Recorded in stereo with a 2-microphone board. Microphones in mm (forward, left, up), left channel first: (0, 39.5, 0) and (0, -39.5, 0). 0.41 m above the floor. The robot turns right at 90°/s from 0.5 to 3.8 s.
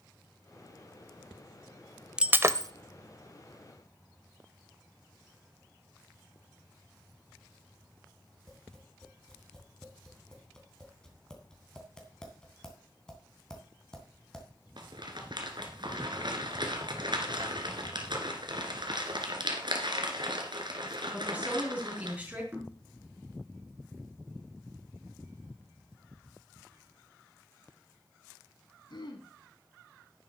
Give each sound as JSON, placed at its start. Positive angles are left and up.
{"t": 2.2, "sound": "breaking glass", "side_deg": -10, "distance_m": 0.6}
{"t": 8.5, "sound": "tapping", "side_deg": 10, "distance_m": 2.5}
{"t": 14.8, "sound": "a rattle", "side_deg": -70, "distance_m": 1.7}
{"t": 21.1, "sound": "a woman speaking", "side_deg": -15, "distance_m": 4.0}
{"t": 22.5, "sound": "knocking", "side_deg": -20, "distance_m": 4.0}
{"t": 28.9, "sound": "throat clearing", "side_deg": 70, "distance_m": 1.9}